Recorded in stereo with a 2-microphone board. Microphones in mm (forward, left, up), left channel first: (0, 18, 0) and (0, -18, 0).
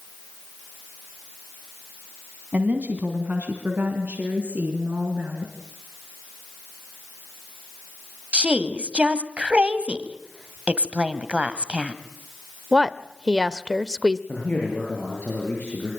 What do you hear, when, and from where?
2.5 s a woman speaking: 50° right (ahead or behind), 2.5 m; by 5.5 s 70° right (ahead or behind), 4 m
8.3 s a woman speaking: 35° right (ahead or behind), 1.8 m
12.7 s a woman speaking: 15° right (ahead or behind), 0.9 m
14.3 s a man speaking: 50° left (ahead or behind), 8.5 m